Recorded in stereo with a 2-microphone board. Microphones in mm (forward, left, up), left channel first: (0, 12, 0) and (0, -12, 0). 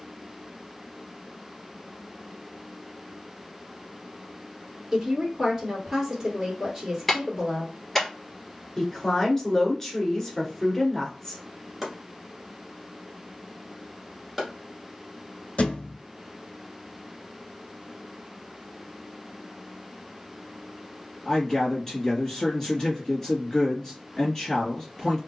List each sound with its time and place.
4.9 s a woman speaking: 20° right (ahead or behind), 2 m
7.1 s a clap: 10° left (ahead or behind), 2 m
8.8 s a woman speaking: 15° left (ahead or behind), 1.1 m
11.8 s chopping: 10° right (ahead or behind), 1.4 m
15.6 s a thud: 65° left (ahead or behind), 0.7 m
21.2 s a man speaking: 15° left (ahead or behind), 2.0 m